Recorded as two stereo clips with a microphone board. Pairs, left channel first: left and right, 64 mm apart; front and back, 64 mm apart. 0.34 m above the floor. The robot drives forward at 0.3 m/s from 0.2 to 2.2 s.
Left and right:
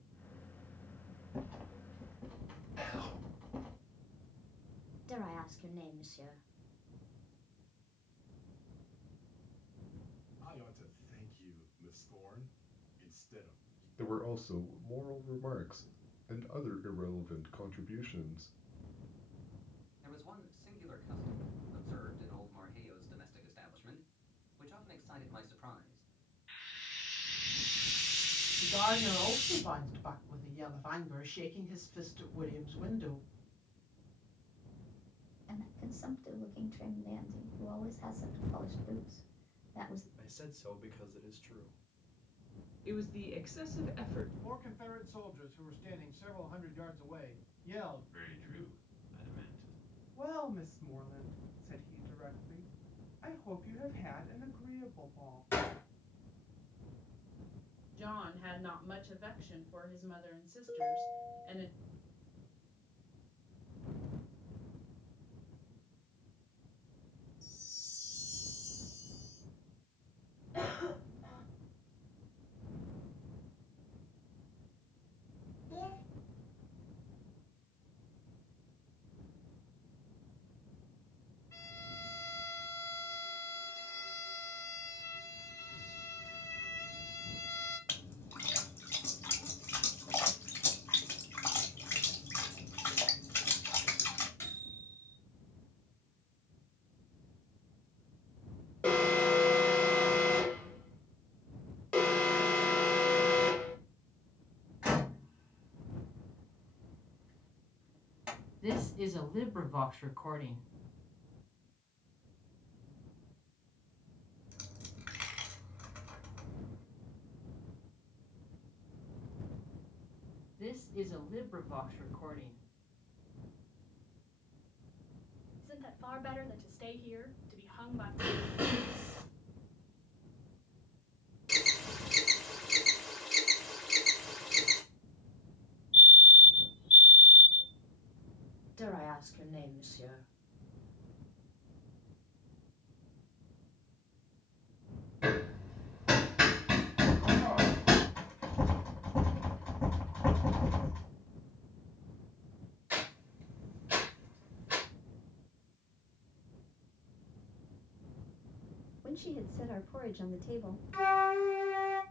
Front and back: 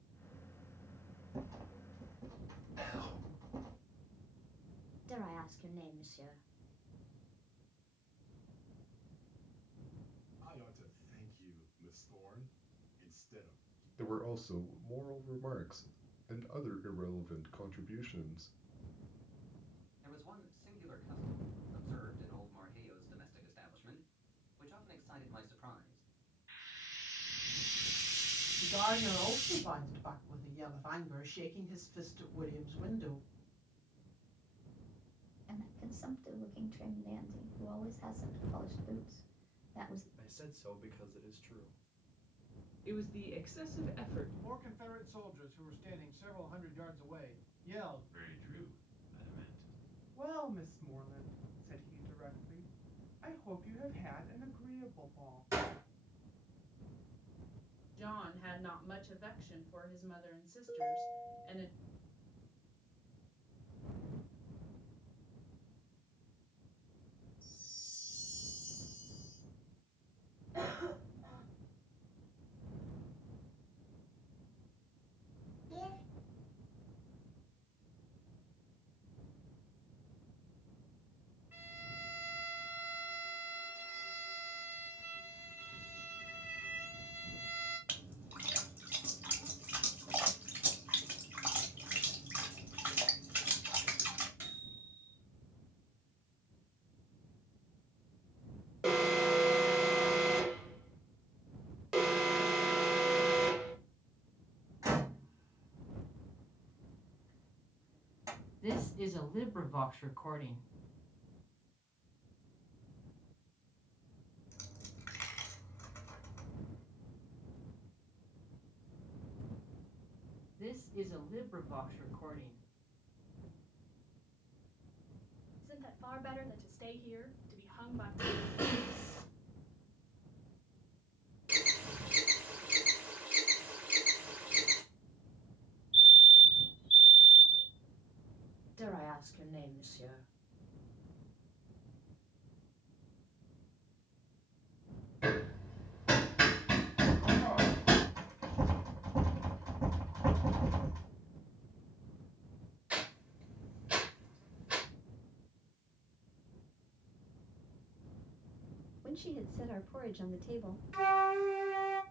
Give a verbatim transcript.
Dare I ask your name, monsieur? I ought to thank you, Miss Thorne, instead of... There were also moral remarks and other irrelevant contributions. There was one singular custom observed in old Marheyo's domestic establishment, which often excited my surprise. The gardener also bounded back with a yell of anger, shaking his fist at William's window. And that consumptive-looking trim dandy who always has such polished boots. That was... I said so because it is true. It was the excessive effort. Four Confederate soldiers who were standing several hundred yards away yelled, "Very true, adamant." "Well, Miss Moreland," said he directly, "I hope you have had an agreeable ball." John had not much affection for his mother and sisters, and it This is a LibriVox recording. This is a LibriVox recording. Isn't that far better than to stay here, to be hung by... Dare I ask your name, monsieur? When she had set our porridge on the table...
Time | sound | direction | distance
1.3 | a rattle | 155° right | 0.7 m
2.8 | whispering | 175° left | 2 m
5.1 | a woman speaking | 140° right | 0.9 m
10.4 | a man speaking | 155° left | 2 m
14.0 | a man speaking | 90° left | 0.8 m
20.0 | a man speaking | 135° right | 2.0 m
26.5 | frying | straight behind | 1.5 m
28.6 | a woman speaking | 170° left | 2.5 m
35.5 | a woman speaking | 115° left | 1.6 m
40.2 | a man speaking | 170° left | 1.1 m
42.9 | a woman speaking | 25° left | 1.1 m
44.4 | a man speaking | 145° left | 2 m
48.1 | a man speaking | 160° left | 2.5 m
50.1 | a woman speaking | 125° left | 1.9 m
55.5 | a gunshot | 145° left | 1.6 m
58.0 | a woman speaking | 80° right | 1.2 m
60.7 | a ringtone | 160° left | 2.5 m
67.4 | a chime | 70° right | 0.8 m
70.5 | a cough | 160° left | 2 m
75.7 | a child speaking | 80° left | 0.6 m
81.5 | a violin | 125° left | 0.8 m
87.9 | a splash | 130° left | 0.7 m
94.4 | a microwave | 135° left | 1.2 m
98.8 | an alarm | 110° left | 1.2 m
104.8 | a door slam | 160° right | 1.7 m
108.6 | a man speaking | 30° right | 1.1 m
114.5 | a dropped coin | 35° right | 0.8 m
120.6 | a man speaking | 155° left | 1.7 m
125.6 | a woman speaking | 165° right | 2.5 m
128.2 | throat clearing | 40° right | 0.6 m
131.5 | an alarm | straight behind | 0.6 m
135.9 | a fire alarm | 140° right | 1.8 m
138.8 | a woman speaking | 145° left | 1.8 m
145.2 | hammering | 45° right | 1.1 m
147.1 | a rattle | 160° left | 2.5 m
152.9 | a whoosh | 125° right | 0.5 m
159.0 | a woman speaking | 115° left | 1.1 m
160.9 | a flute | 115° left | 0.7 m